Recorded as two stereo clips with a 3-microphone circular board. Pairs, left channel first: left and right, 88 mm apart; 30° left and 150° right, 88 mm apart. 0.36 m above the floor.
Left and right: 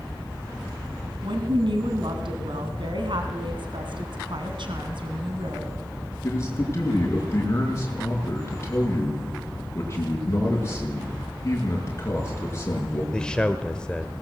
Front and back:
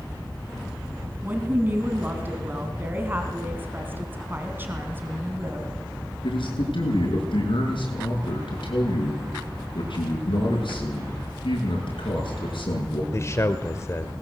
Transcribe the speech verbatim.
One who knew and loved it well very happily expressed its quiet charms when he wrote, "It is the duty of the earnest author to tell you what you would not have seen, even at the cost of some." They shout, I said.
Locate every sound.
1.2 s a woman speaking: 85° right, 3 m
6.2 s a man speaking: 30° left, 6 m
13.1 s a man speaking: 20° left, 1.0 m